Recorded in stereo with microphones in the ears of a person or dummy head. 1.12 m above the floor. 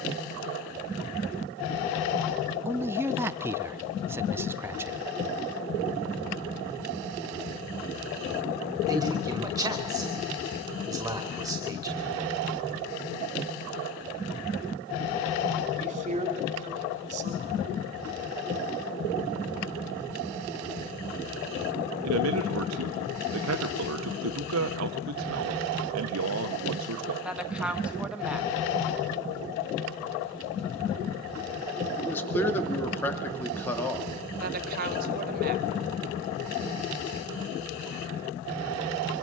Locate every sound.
2.6 s a man speaking: 15° right (ahead or behind), 0.6 m
8.9 s a man speaking: 20° right (ahead or behind), 2.5 m
15.8 s a man speaking: 40° right (ahead or behind), 5.5 m
22.0 s a man speaking: 85° right, 1.0 m
27.2 s a woman speaking: 5° right (ahead or behind), 1.3 m
32.0 s a man speaking: 10° left (ahead or behind), 2.5 m
34.4 s a woman speaking: 50° right (ahead or behind), 1.6 m